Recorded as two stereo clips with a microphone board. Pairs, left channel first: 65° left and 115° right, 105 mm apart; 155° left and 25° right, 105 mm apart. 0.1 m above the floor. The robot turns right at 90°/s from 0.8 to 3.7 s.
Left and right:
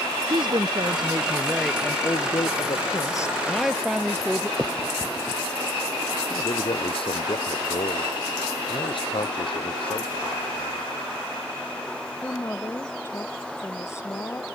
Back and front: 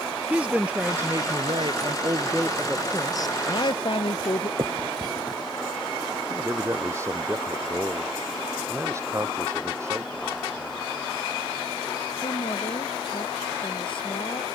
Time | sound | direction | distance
0.3 | a woman speaking | 100° right | ?
4.6 | a finger snap | 45° right | ?
6.3 | a man speaking | 40° left | ?
12.2 | a woman speaking | 130° left | ?